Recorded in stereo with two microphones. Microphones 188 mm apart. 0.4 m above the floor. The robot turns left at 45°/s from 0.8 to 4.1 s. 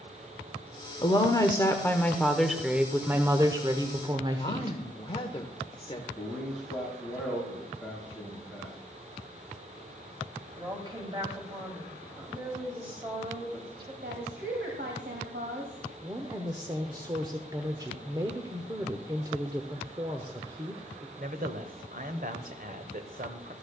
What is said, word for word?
Alone I sat by my father's grave, with my mother's ready before my feet. Weather, said the wings flapped wildly, bouncing back. It all came back upon her. There was a sorrow which took at his dreamer by Santa Claus. One and the same source of energy may be converted into the different forms of heat. Nevertheless, I am bound to add that some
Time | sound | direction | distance
1.0 | a woman speaking | 25° left (ahead or behind) | 1.1 m
4.4 | a woman speaking | 30° left (ahead or behind) | 1.0 m
6.2 | a man speaking | centre (ahead or behind) | 6 m
10.6 | a woman speaking | 25° right (ahead or behind) | 2.5 m
14.0 | a woman speaking | 65° right (ahead or behind) | 2 m
16.0 | a woman speaking | 20° right (ahead or behind) | 1.0 m
21.2 | a man speaking | 50° right (ahead or behind) | 1.3 m